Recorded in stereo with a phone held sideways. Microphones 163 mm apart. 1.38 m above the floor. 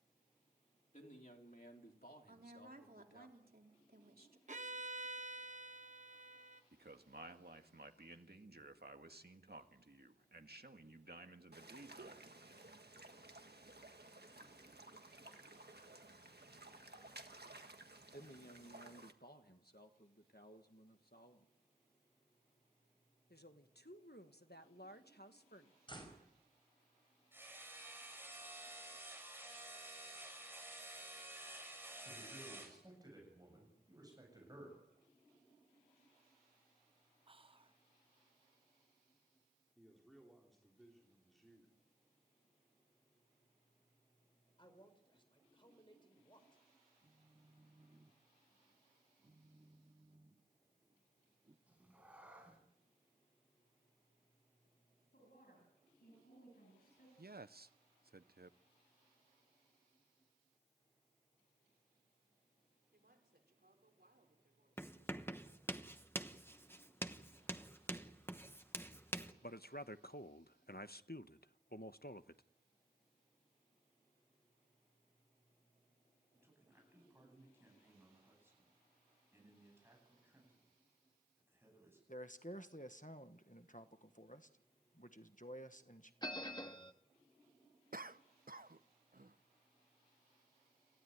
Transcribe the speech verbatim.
Then the young man bethought himself on their arrival at Lymington, they went straight. Because my life might be in danger if I was seen talking to you and showing you diamonds in the daytime. Then the young man bethought himself of the talisman of Solomon. There's only two rooms of that large house furnished. And if you respected a woman, you respected her. He has realized the vision of his youth. I want it as my culminating what? Yes, said Tip. They might have said Chicago Wild if it were. But it's rather cold, and I've spilled it, almost all of it. He took an active part in the campaign on the Hudson, and in the attack on Trenton, at the head of his... There is scarcely a sound in a tropical forest, which is joyous and...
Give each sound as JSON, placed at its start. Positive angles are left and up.
{"t": 0.9, "sound": "a man speaking", "side_deg": 50, "distance_m": 3.5}
{"t": 2.3, "sound": "a woman speaking", "side_deg": -65, "distance_m": 3.0}
{"t": 4.5, "sound": "a violin", "side_deg": -50, "distance_m": 1.0}
{"t": 6.7, "sound": "a man speaking", "side_deg": -80, "distance_m": 1.9}
{"t": 11.5, "sound": "a bird", "side_deg": -90, "distance_m": 1.7}
{"t": 18.1, "sound": "a man speaking", "side_deg": 75, "distance_m": 1.4}
{"t": 23.3, "sound": "a woman speaking", "side_deg": 90, "distance_m": 1.2}
{"t": 25.9, "sound": "a door slam", "side_deg": 30, "distance_m": 5.0}
{"t": 27.3, "sound": "hammering", "side_deg": -15, "distance_m": 6.0}
{"t": 32.0, "sound": "a man speaking", "side_deg": -25, "distance_m": 7.5}
{"t": 37.3, "sound": "whispering", "side_deg": -35, "distance_m": 0.6}
{"t": 39.8, "sound": "a man speaking", "side_deg": 0, "distance_m": 4.0}
{"t": 44.6, "sound": "a man speaking", "side_deg": 30, "distance_m": 4.5}
{"t": 47.0, "sound": "a phone buzzing", "side_deg": -30, "distance_m": 1.1}
{"t": 51.7, "sound": "a cat meowing", "side_deg": -10, "distance_m": 6.0}
{"t": 55.1, "sound": "a woman speaking", "side_deg": 70, "distance_m": 9.0}
{"t": 57.2, "sound": "a man speaking", "side_deg": -75, "distance_m": 0.7}
{"t": 62.9, "sound": "a woman speaking", "side_deg": -85, "distance_m": 5.0}
{"t": 64.8, "sound": "writing", "side_deg": 15, "distance_m": 1.1}
{"t": 69.4, "sound": "a man speaking", "side_deg": 75, "distance_m": 0.9}
{"t": 76.3, "sound": "a man speaking", "side_deg": -15, "distance_m": 10.0}
{"t": 82.1, "sound": "a man speaking", "side_deg": 50, "distance_m": 1.2}
{"t": 86.2, "sound": "a bell", "side_deg": 25, "distance_m": 1.4}
{"t": 87.9, "sound": "a cough", "side_deg": -65, "distance_m": 0.9}